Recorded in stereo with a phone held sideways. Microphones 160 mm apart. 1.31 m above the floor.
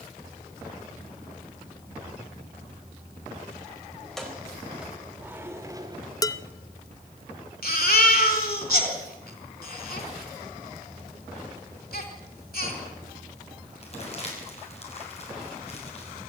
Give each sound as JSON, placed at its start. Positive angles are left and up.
{"t": 4.0, "sound": "keys jangling", "side_deg": 5, "distance_m": 4.5}
{"t": 6.2, "sound": "dishes clattering", "side_deg": 20, "distance_m": 0.8}
{"t": 7.6, "sound": "a baby crying", "side_deg": 70, "distance_m": 4.0}
{"t": 13.8, "sound": "crumpling", "side_deg": 40, "distance_m": 6.5}